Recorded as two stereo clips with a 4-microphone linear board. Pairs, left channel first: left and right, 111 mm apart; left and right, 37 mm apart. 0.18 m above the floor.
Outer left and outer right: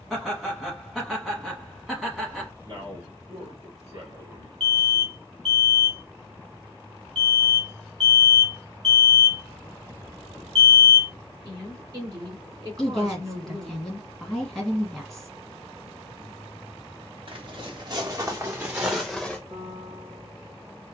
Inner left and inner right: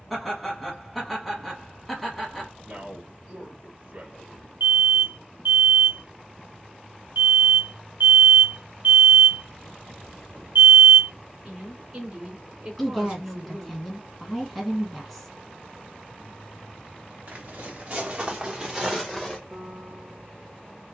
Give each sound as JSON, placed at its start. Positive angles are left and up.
{"t": 0.1, "sound": "laughter", "side_deg": -5, "distance_m": 1.1}
{"t": 2.6, "sound": "a man speaking", "side_deg": -40, "distance_m": 2.5}
{"t": 4.6, "sound": "an alarm", "side_deg": -55, "distance_m": 2.5}
{"t": 11.4, "sound": "a woman speaking", "side_deg": -35, "distance_m": 2.5}
{"t": 12.8, "sound": "a woman speaking", "side_deg": 5, "distance_m": 1.6}
{"t": 17.3, "sound": "footsteps", "side_deg": -50, "distance_m": 1.8}
{"t": 19.5, "sound": "a piano", "side_deg": -35, "distance_m": 1.5}